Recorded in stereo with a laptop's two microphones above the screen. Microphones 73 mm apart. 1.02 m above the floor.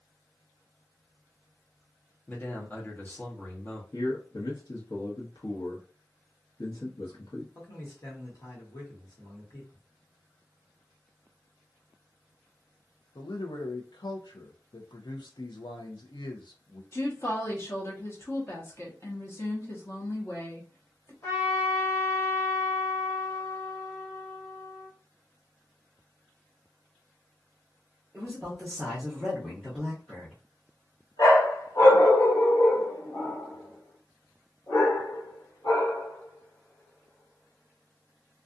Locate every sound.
2.3 s a man speaking: 25° left (ahead or behind), 0.8 m
3.9 s a man speaking: 60° left (ahead or behind), 0.9 m
7.5 s a man speaking: 55° left (ahead or behind), 1.3 m
13.2 s a man speaking: 75° left (ahead or behind), 0.6 m
16.9 s a woman speaking: 35° left (ahead or behind), 1.0 m
21.2 s a trumpet: 40° left (ahead or behind), 1.0 m
28.1 s a man speaking: 5° left (ahead or behind), 0.7 m
31.2 s a dog barking: 50° left (ahead or behind), 1.0 m